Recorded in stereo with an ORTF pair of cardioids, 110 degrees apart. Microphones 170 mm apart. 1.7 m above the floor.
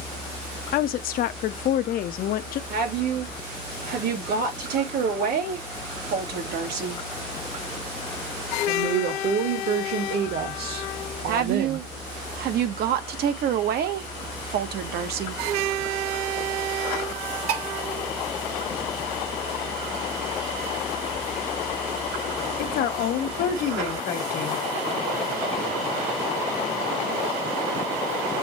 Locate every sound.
0.7 s a woman speaking: 60° left, 0.7 m
2.7 s a woman speaking: 70° right, 4.5 m
8.7 s a woman speaking: 70° right, 1.8 m
11.3 s a woman speaking: 70° right, 1.1 m
17.5 s dishes clattering: 70° right, 5 m
22.6 s a woman speaking: 65° left, 1.4 m